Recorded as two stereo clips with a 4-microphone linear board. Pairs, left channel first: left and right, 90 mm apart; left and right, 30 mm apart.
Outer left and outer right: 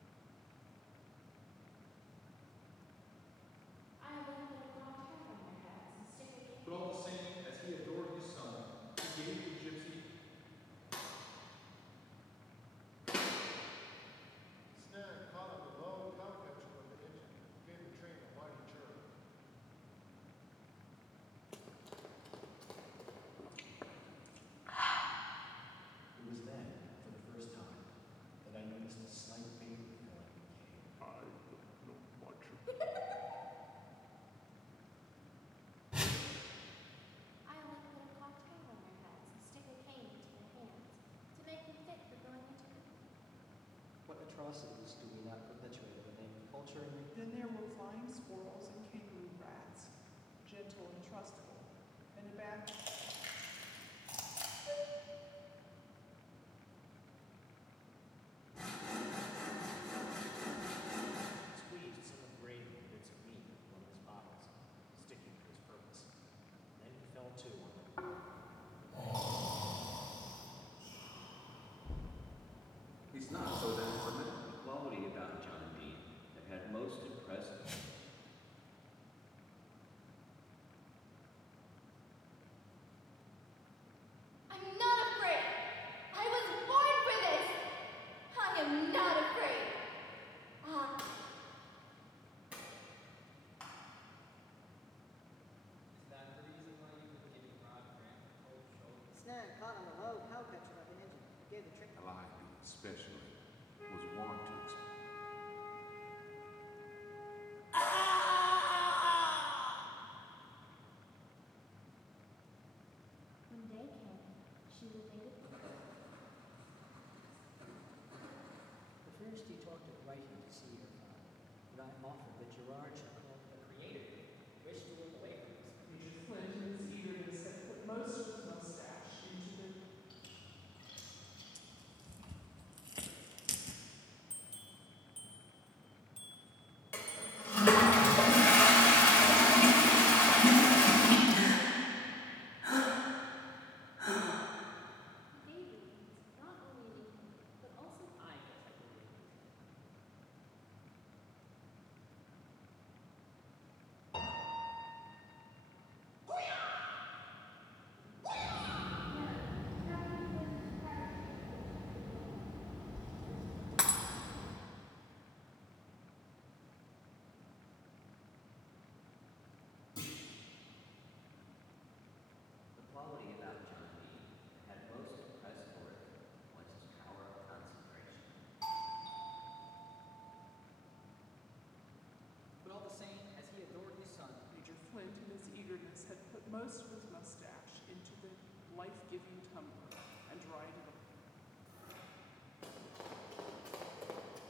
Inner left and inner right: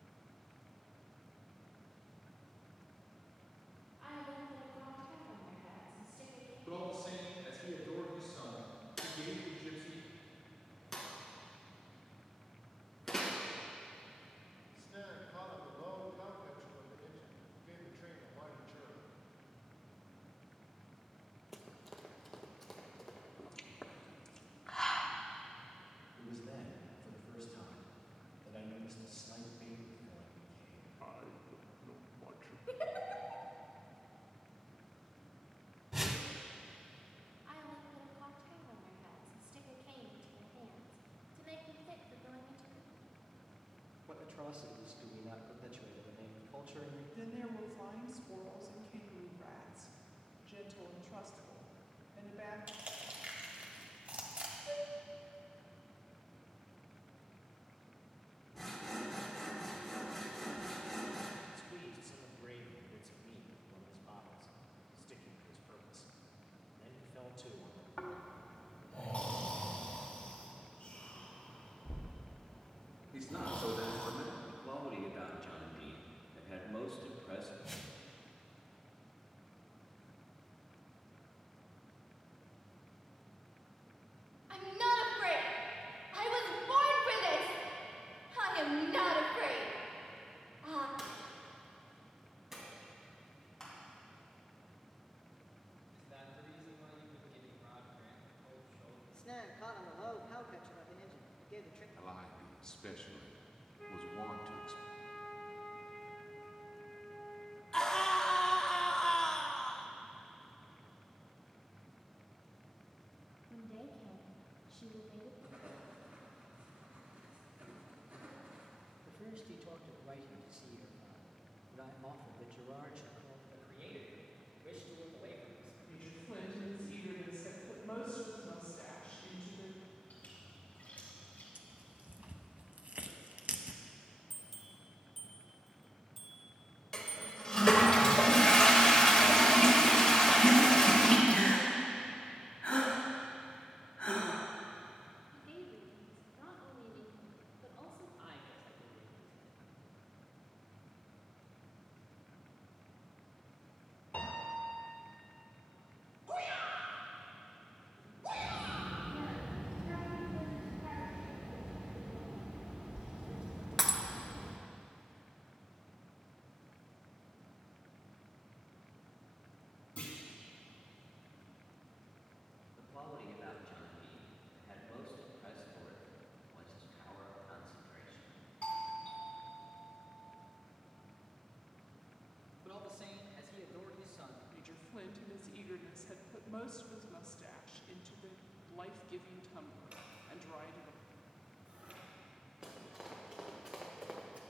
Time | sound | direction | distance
4.0 | a woman speaking | 5° right (ahead or behind) | 2 m
6.7 | a man speaking | 10° left (ahead or behind) | 2 m
9.0 | a drawer | 10° left (ahead or behind) | 2.5 m
14.7 | a man speaking | centre (ahead or behind) | 2 m
21.5 | running footsteps | 5° right (ahead or behind) | 0.9 m
23.4 | a pop | 20° left (ahead or behind) | 0.7 m
26.2 | a man speaking | 10° left (ahead or behind) | 2.5 m
31.0 | a man speaking | centre (ahead or behind) | 0.7 m
32.7 | a giggle | 55° left (ahead or behind) | 0.9 m
35.9 | a whoosh | 15° right (ahead or behind) | 0.9 m
37.5 | a woman speaking | 40° right (ahead or behind) | 1.4 m
44.1 | a man speaking | 55° right (ahead or behind) | 1.2 m
47.1 | a woman speaking | 5° right (ahead or behind) | 1.1 m
52.7 | crushing | 55° right (ahead or behind) | 1.3 m
54.7 | a flute | 10° right (ahead or behind) | 1.5 m
58.5 | sawing | 5° left (ahead or behind) | 1.5 m
61.5 | a man speaking | 10° left (ahead or behind) | 1.4 m
68.0 | snoring | 50° left (ahead or behind) | 1.2 m
73.1 | a man speaking | 30° right (ahead or behind) | 1.6 m
74.5 | a man speaking | 10° left (ahead or behind) | 1.3 m
77.6 | a whoosh | 5° left (ahead or behind) | 0.7 m
84.5 | a shout | 50° right (ahead or behind) | 1.6 m
91.0 | hammering | 15° right (ahead or behind) | 3 m
93.6 | crushing | 10° left (ahead or behind) | 3 m
95.9 | a man speaking | 30° right (ahead or behind) | 2.5 m
99.1 | a man speaking | 30° left (ahead or behind) | 0.8 m
102.0 | a man speaking | 25° left (ahead or behind) | 0.8 m
103.8 | a flute | 25° left (ahead or behind) | 1.0 m
107.7 | a scream | 25° left (ahead or behind) | 0.7 m
113.5 | a woman speaking | 10° left (ahead or behind) | 0.7 m
115.4 | writing | 85° right | 2.5 m
119.0 | a man speaking | 40° right (ahead or behind) | 1.1 m
123.5 | a man speaking | 50° right (ahead or behind) | 2.5 m
125.9 | a woman speaking | 45° left (ahead or behind) | 2 m
130.1 | a splash | 70° left (ahead or behind) | 2.5 m
131.6 | tearing paper | 60° right (ahead or behind) | 0.6 m
134.3 | a bell | 5° right (ahead or behind) | 1.4 m
136.9 | a toilet flushing | 25° left (ahead or behind) | 1.3 m
141.3 | a gasp | 50° left (ahead or behind) | 2.0 m
145.3 | a woman speaking | 40° left (ahead or behind) | 1.1 m
148.2 | a woman speaking | 25° right (ahead or behind) | 0.8 m
154.1 | a piano | 70° left (ahead or behind) | 2 m
156.3 | a shout | 55° right (ahead or behind) | 2.5 m
158.4 | a child speaking | 50° right (ahead or behind) | 1.1 m
163.8 | breaking glass | 5° right (ahead or behind) | 0.8 m
170.0 | a clunk | 50° left (ahead or behind) | 3 m
172.8 | a man speaking | 30° left (ahead or behind) | 2.5 m
178.6 | a doorbell | 45° left (ahead or behind) | 2.5 m
182.7 | a man speaking | 35° right (ahead or behind) | 1.1 m
184.5 | a woman speaking | 25° left (ahead or behind) | 0.7 m
189.9 | scissors | 55° right (ahead or behind) | 3 m
192.6 | running footsteps | 25° right (ahead or behind) | 3.5 m